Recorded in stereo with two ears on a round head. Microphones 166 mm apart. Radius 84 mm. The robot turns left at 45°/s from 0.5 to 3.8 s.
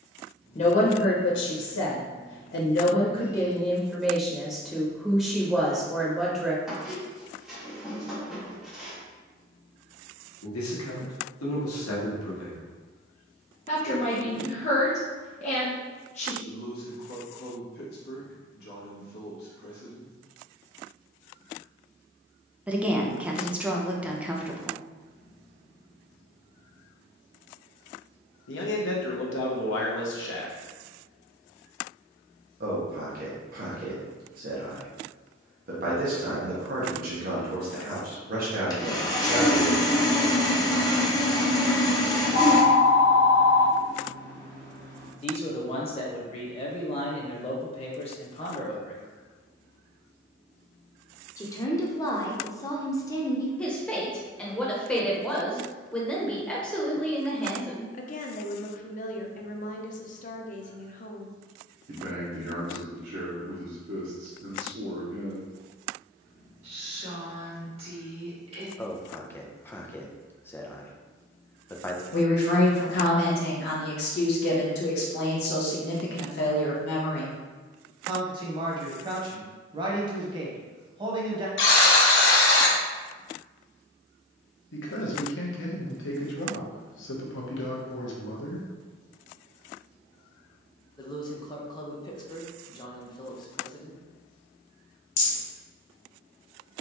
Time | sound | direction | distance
0.6 | a woman speaking | 145° left | 0.6 m
6.7 | a squeak | centre (ahead or behind) | 1.3 m
10.4 | a man speaking | 80° left | 1.3 m
13.7 | a woman speaking | 40° left (ahead or behind) | 0.8 m
16.4 | a man speaking | 60° left (ahead or behind) | 1.3 m
22.7 | a woman speaking | 5° right (ahead or behind) | 0.7 m
28.5 | a man speaking | 70° left (ahead or behind) | 1.0 m
32.6 | a man speaking | 50° right (ahead or behind) | 1.0 m
38.7 | sawing | 20° left (ahead or behind) | 0.7 m
42.2 | a phone ringing | 70° left (ahead or behind) | 1.9 m
45.2 | a man speaking | 30° left (ahead or behind) | 0.9 m
51.4 | a woman speaking | 15° left (ahead or behind) | 0.6 m
53.6 | a woman speaking | 5° left (ahead or behind) | 0.7 m
57.9 | a woman speaking | 40° left (ahead or behind) | 0.6 m
61.9 | a man speaking | 50° right (ahead or behind) | 1.0 m
66.6 | a woman speaking | 35° right (ahead or behind) | 1.8 m
68.8 | a man speaking | 10° left (ahead or behind) | 0.6 m
72.1 | a woman speaking | 65° left (ahead or behind) | 1.1 m
78.1 | a man speaking | 25° right (ahead or behind) | 1.0 m
81.6 | a buzzer | 75° left (ahead or behind) | 1.0 m
84.7 | a man speaking | 70° left (ahead or behind) | 1.0 m
91.0 | a man speaking | 25° left (ahead or behind) | 0.8 m
95.2 | a rattle | 45° left (ahead or behind) | 1.6 m